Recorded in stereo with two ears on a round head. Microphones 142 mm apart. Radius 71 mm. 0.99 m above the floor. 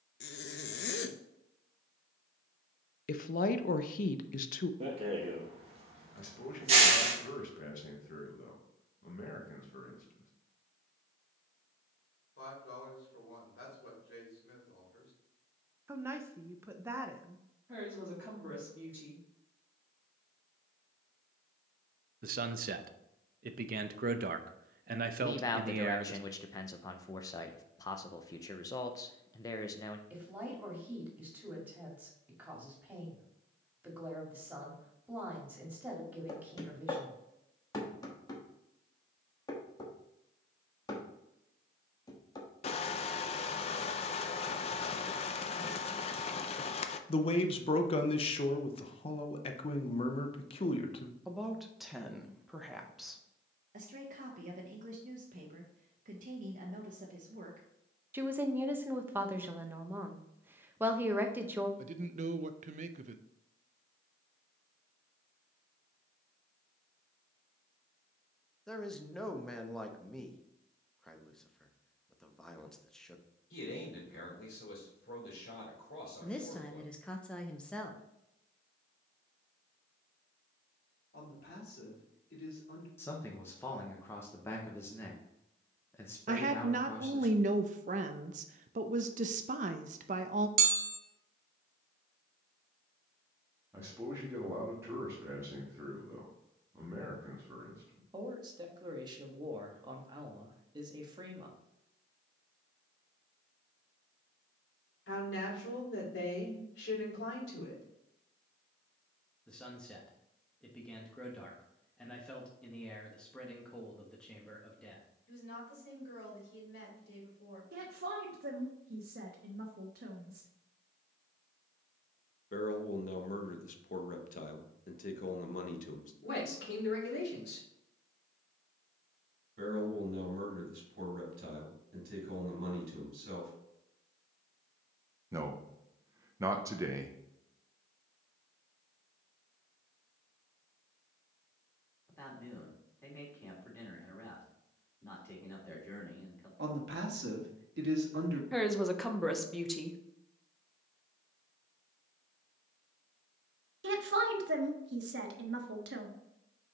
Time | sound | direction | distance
0.2 | a zipper | 75° left (ahead or behind) | 0.7 m
3.1 | a woman speaking | 55° left (ahead or behind) | 0.5 m
4.8 | a rattle | 40° right (ahead or behind) | 1.6 m
6.1 | a man speaking | 50° left (ahead or behind) | 1.2 m
12.4 | a man speaking | 75° left (ahead or behind) | 3 m
15.9 | a woman speaking | 15° right (ahead or behind) | 0.5 m
17.7 | a woman speaking | 10° right (ahead or behind) | 2 m
22.2 | a man speaking | 55° right (ahead or behind) | 0.6 m
25.2 | a man speaking | 20° left (ahead or behind) | 0.6 m
30.1 | a woman speaking | 10° right (ahead or behind) | 2 m
36.3 | knocking | 25° left (ahead or behind) | 1.2 m
42.6 | crushing | 40° left (ahead or behind) | 0.5 m
47.1 | a man speaking | 35° left (ahead or behind) | 0.7 m
51.2 | a woman speaking | centre (ahead or behind) | 0.9 m
53.7 | a woman speaking | 50° right (ahead or behind) | 1.0 m
58.1 | a woman speaking | 15° right (ahead or behind) | 0.8 m
61.8 | a man speaking | 45° right (ahead or behind) | 0.5 m
68.7 | a man speaking | 5° left (ahead or behind) | 0.8 m
73.5 | a man speaking | 70° left (ahead or behind) | 3.5 m
76.2 | a woman speaking | 5° left (ahead or behind) | 0.7 m
81.1 | a man speaking | 65° left (ahead or behind) | 3.5 m
83.0 | a man speaking | 15° left (ahead or behind) | 0.9 m
86.3 | a woman speaking | 50° right (ahead or behind) | 0.5 m
90.6 | a chime | 60° right (ahead or behind) | 3 m
93.7 | a man speaking | 15° right (ahead or behind) | 1.2 m
98.1 | a man speaking | 25° right (ahead or behind) | 1.3 m
105.1 | a woman speaking | 80° left | 3 m
109.5 | a man speaking | 5° left (ahead or behind) | 1.1 m
115.3 | a woman speaking | 75° left (ahead or behind) | 3.5 m
117.7 | a woman speaking | 70° right (ahead or behind) | 1.0 m
122.5 | a man speaking | 50° left (ahead or behind) | 0.8 m
126.2 | a man speaking | 75° left (ahead or behind) | 2.5 m
129.6 | a man speaking | 60° right (ahead or behind) | 3 m
135.3 | a man speaking | 20° right (ahead or behind) | 0.7 m
142.1 | a man speaking | 15° left (ahead or behind) | 2.5 m
146.6 | a man speaking | 75° right (ahead or behind) | 1.5 m
148.5 | a woman speaking | centre (ahead or behind) | 0.8 m
153.8 | a woman speaking | 80° right | 1.2 m